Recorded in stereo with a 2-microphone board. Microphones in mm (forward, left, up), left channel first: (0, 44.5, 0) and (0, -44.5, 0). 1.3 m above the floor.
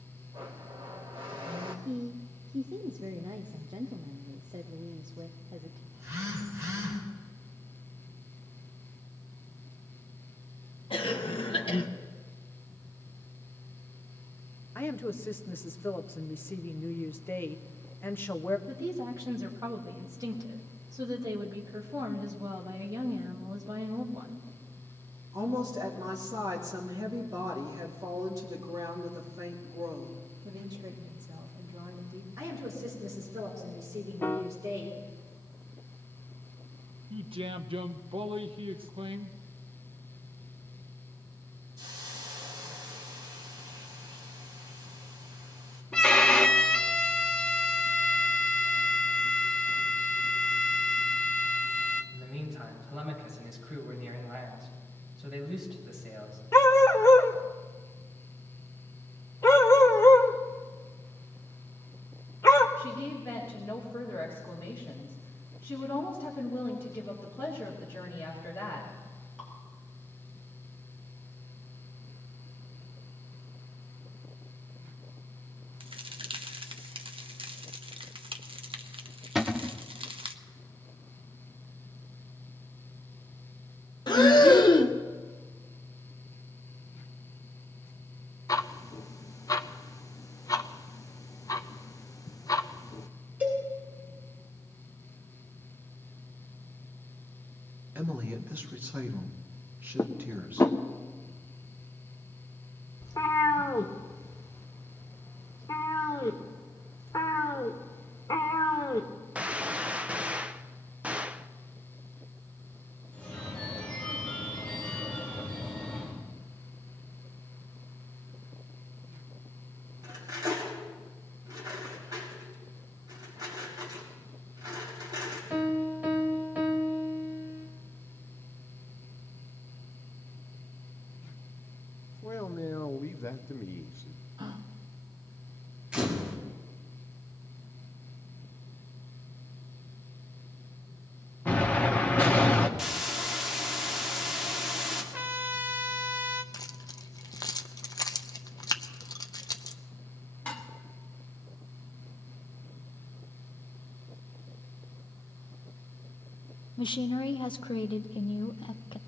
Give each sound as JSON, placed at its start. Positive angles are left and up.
{"t": 0.3, "sound": "a blender", "side_deg": -75, "distance_m": 1.6}
{"t": 1.9, "sound": "a woman speaking", "side_deg": -55, "distance_m": 0.8}
{"t": 5.9, "sound": "a phone buzzing", "side_deg": -35, "distance_m": 2.5}
{"t": 10.9, "sound": "a cough", "side_deg": 80, "distance_m": 1.6}
{"t": 14.8, "sound": "a woman speaking", "side_deg": 25, "distance_m": 0.8}
{"t": 18.7, "sound": "a woman speaking", "side_deg": -40, "distance_m": 2.0}
{"t": 25.3, "sound": "a woman speaking", "side_deg": -45, "distance_m": 3.0}
{"t": 30.4, "sound": "a woman speaking", "side_deg": -55, "distance_m": 2.5}
{"t": 32.4, "sound": "a woman speaking", "side_deg": -40, "distance_m": 5.0}
{"t": 34.2, "sound": "a piano", "side_deg": 20, "distance_m": 0.6}
{"t": 37.1, "sound": "a man speaking", "side_deg": -80, "distance_m": 0.9}
{"t": 41.8, "sound": "a hiss", "side_deg": -50, "distance_m": 2.5}
{"t": 45.9, "sound": "a violin", "side_deg": 10, "distance_m": 1.0}
{"t": 52.1, "sound": "a man speaking", "side_deg": -5, "distance_m": 6.0}
{"t": 56.5, "sound": "a dog barking", "side_deg": 35, "distance_m": 1.1}
{"t": 62.8, "sound": "a woman speaking", "side_deg": 25, "distance_m": 3.0}
{"t": 69.4, "sound": "dripping", "side_deg": -5, "distance_m": 5.5}
{"t": 75.8, "sound": "a crack", "side_deg": -85, "distance_m": 0.9}
{"t": 79.3, "sound": "a cupboard door", "side_deg": -5, "distance_m": 0.8}
{"t": 84.1, "sound": "breathing", "side_deg": 55, "distance_m": 0.9}
{"t": 88.5, "sound": "ticking", "side_deg": 40, "distance_m": 0.5}
{"t": 93.4, "sound": "a cowbell", "side_deg": -15, "distance_m": 7.5}
{"t": 98.0, "sound": "a man speaking", "side_deg": -20, "distance_m": 1.5}
{"t": 100.0, "sound": "dishes clattering", "side_deg": 30, "distance_m": 0.8}
{"t": 103.0, "sound": "a cat meowing", "side_deg": 40, "distance_m": 1.2}
{"t": 109.3, "sound": "a gunshot", "side_deg": -15, "distance_m": 0.5}
{"t": 113.1, "sound": "a phone ringing", "side_deg": 10, "distance_m": 3.0}
{"t": 120.0, "sound": "cutlery clinking", "side_deg": -45, "distance_m": 4.0}
{"t": 125.5, "sound": "a piano", "side_deg": -20, "distance_m": 2.0}
{"t": 132.2, "sound": "a man speaking", "side_deg": 30, "distance_m": 0.6}
{"t": 134.4, "sound": "a gasp", "side_deg": -55, "distance_m": 0.9}
{"t": 135.9, "sound": "a camera shutter", "side_deg": -10, "distance_m": 2.5}
{"t": 141.4, "sound": "an explosion", "side_deg": 15, "distance_m": 1.0}
{"t": 142.8, "sound": "a hiss", "side_deg": -5, "distance_m": 2.5}
{"t": 145.1, "sound": "a trumpet", "side_deg": -20, "distance_m": 0.5}
{"t": 146.5, "sound": "keys jangling", "side_deg": 45, "distance_m": 0.6}
{"t": 150.4, "sound": "dishes clattering", "side_deg": 15, "distance_m": 1.6}
{"t": 156.8, "sound": "a woman speaking", "side_deg": 65, "distance_m": 0.7}